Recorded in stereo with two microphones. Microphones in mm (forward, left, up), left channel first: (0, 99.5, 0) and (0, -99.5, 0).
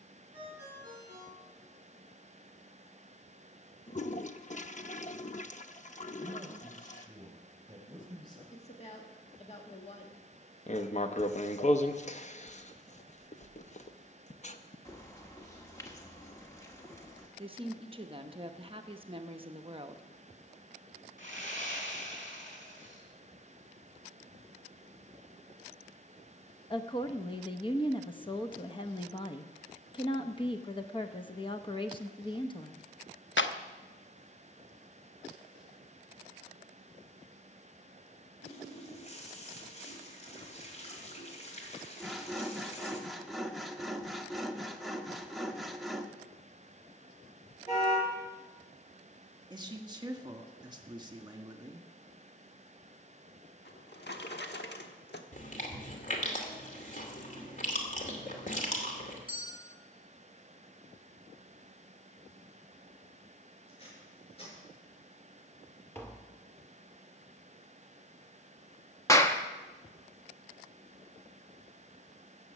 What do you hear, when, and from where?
0.3 s a ringtone: 65° left (ahead or behind), 6 m
3.9 s a toilet flushing: 40° left (ahead or behind), 0.6 m
6.2 s a man speaking: 20° right (ahead or behind), 4 m
8.5 s a woman speaking: 35° left (ahead or behind), 1.4 m
10.7 s writing: 35° left (ahead or behind), 0.8 m
14.8 s a bird: 15° left (ahead or behind), 1.5 m
17.4 s a woman speaking: 25° right (ahead or behind), 0.9 m
21.2 s sawing: 40° left (ahead or behind), 4 m
26.7 s a woman speaking: 25° left (ahead or behind), 0.8 m
33.4 s a clap: 70° left (ahead or behind), 0.7 m
38.4 s a running tap: 35° left (ahead or behind), 3 m
42.0 s sawing: centre (ahead or behind), 1.0 m
47.7 s a car horn: 35° left (ahead or behind), 8.5 m
49.5 s a man speaking: 20° right (ahead or behind), 1.4 m
53.6 s a drawer: 60° left (ahead or behind), 1.1 m
55.3 s chewing: 40° left (ahead or behind), 2.5 m
59.3 s a bell: 25° right (ahead or behind), 1.4 m
63.7 s tape being pulled: 30° left (ahead or behind), 8 m
66.0 s tapping: 15° left (ahead or behind), 1.6 m
69.1 s a clap: 15° left (ahead or behind), 1.0 m